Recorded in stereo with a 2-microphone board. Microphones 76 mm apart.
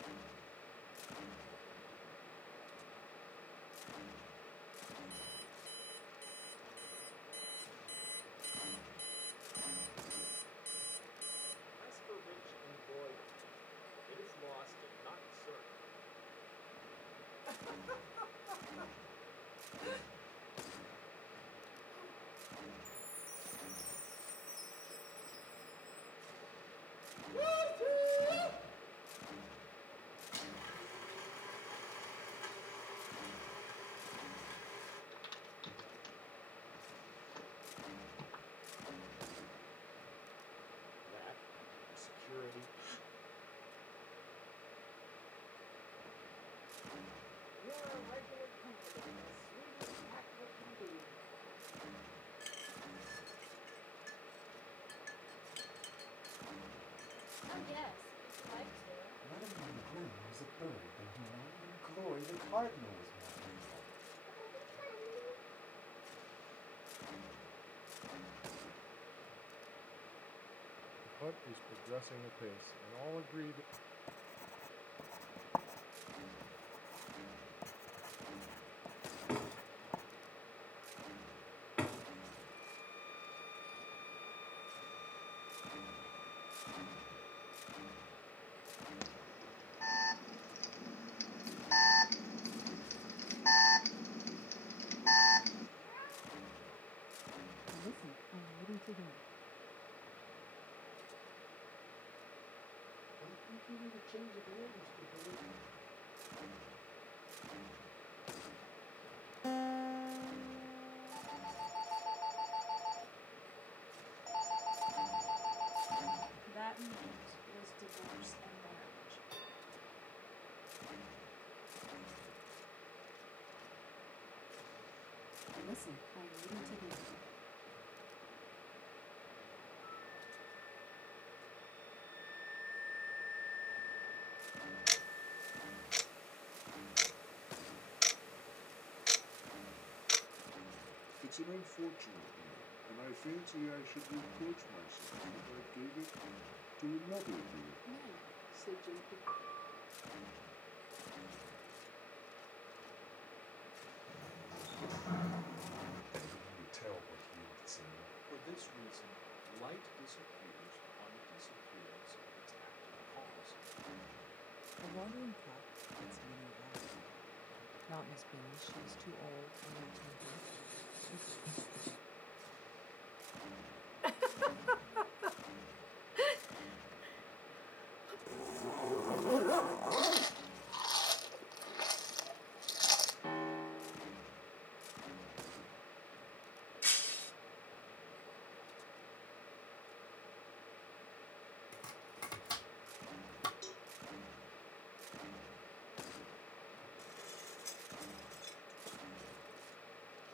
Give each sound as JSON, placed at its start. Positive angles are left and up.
{"t": 5.1, "sound": "an alarm clock", "side_deg": 30, "distance_m": 0.9}
{"t": 11.8, "sound": "a man speaking", "side_deg": 45, "distance_m": 2.5}
{"t": 17.4, "sound": "a giggle", "side_deg": 55, "distance_m": 3.5}
{"t": 22.9, "sound": "a chime", "side_deg": 75, "distance_m": 4.5}
{"t": 27.3, "sound": "a scream", "side_deg": 70, "distance_m": 3.0}
{"t": 30.3, "sound": "a blender", "side_deg": 35, "distance_m": 4.5}
{"t": 35.1, "sound": "a crack", "side_deg": 80, "distance_m": 6.0}
{"t": 41.0, "sound": "a man speaking", "side_deg": 50, "distance_m": 3.0}
{"t": 42.8, "sound": "a gasp", "side_deg": 35, "distance_m": 1.5}
{"t": 47.6, "sound": "a woman speaking", "side_deg": 50, "distance_m": 3.0}
{"t": 52.4, "sound": "a clink", "side_deg": 35, "distance_m": 2.0}
{"t": 57.5, "sound": "a woman speaking", "side_deg": 80, "distance_m": 7.5}
{"t": 59.2, "sound": "a man speaking", "side_deg": 45, "distance_m": 5.0}
{"t": 64.3, "sound": "singing", "side_deg": 45, "distance_m": 4.0}
{"t": 71.0, "sound": "a man speaking", "side_deg": -25, "distance_m": 0.8}
{"t": 73.7, "sound": "writing", "side_deg": 35, "distance_m": 0.5}
{"t": 79.3, "sound": "a door slam", "side_deg": 20, "distance_m": 1.9}
{"t": 82.5, "sound": "a violin", "side_deg": 75, "distance_m": 3.0}
{"t": 89.0, "sound": "an alarm", "side_deg": 35, "distance_m": 1.1}
{"t": 95.8, "sound": "a cat meowing", "side_deg": 55, "distance_m": 1.4}
{"t": 97.7, "sound": "a woman speaking", "side_deg": 70, "distance_m": 0.7}
{"t": 103.2, "sound": "a man speaking", "side_deg": 60, "distance_m": 5.0}
{"t": 109.4, "sound": "a guitar", "side_deg": 40, "distance_m": 2.5}
{"t": 111.1, "sound": "a phone ringing", "side_deg": 55, "distance_m": 5.0}
{"t": 116.5, "sound": "a woman speaking", "side_deg": 30, "distance_m": 2.5}
{"t": 119.3, "sound": "a bell", "side_deg": 65, "distance_m": 5.0}
{"t": 125.5, "sound": "a woman speaking", "side_deg": 25, "distance_m": 2.0}
{"t": 129.8, "sound": "a flute", "side_deg": 40, "distance_m": 3.5}
{"t": 134.9, "sound": "ticking", "side_deg": 5, "distance_m": 0.6}
{"t": 141.2, "sound": "a man speaking", "side_deg": 40, "distance_m": 1.5}
{"t": 147.9, "sound": "a woman speaking", "side_deg": 50, "distance_m": 2.5}
{"t": 149.3, "sound": "a piano", "side_deg": 35, "distance_m": 3.5}
{"t": 154.1, "sound": "a sliding door", "side_deg": 50, "distance_m": 1.0}
{"t": 156.1, "sound": "a man speaking", "side_deg": 45, "distance_m": 5.0}
{"t": 158.3, "sound": "a man speaking", "side_deg": 65, "distance_m": 3.5}
{"t": 164.8, "sound": "a woman speaking", "side_deg": 35, "distance_m": 0.7}
{"t": 167.9, "sound": "a woman speaking", "side_deg": 60, "distance_m": 1.1}
{"t": 170.2, "sound": "scissors", "side_deg": 20, "distance_m": 0.8}
{"t": 172.1, "sound": "a phone buzzing", "side_deg": 50, "distance_m": 2.5}
{"t": 174.0, "sound": "a giggle", "side_deg": -15, "distance_m": 0.8}
{"t": 178.3, "sound": "a zipper", "side_deg": 35, "distance_m": 1.2}
{"t": 179.9, "sound": "chewing", "side_deg": 65, "distance_m": 1.0}
{"t": 183.2, "sound": "a piano", "side_deg": 65, "distance_m": 3.0}
{"t": 186.8, "sound": "breaking glass", "side_deg": 25, "distance_m": 0.7}
{"t": 191.7, "sound": "chopping", "side_deg": 70, "distance_m": 3.0}
{"t": 193.6, "sound": "a cowbell", "side_deg": 40, "distance_m": 2.0}
{"t": 197.0, "sound": "dishes clattering", "side_deg": 40, "distance_m": 1.8}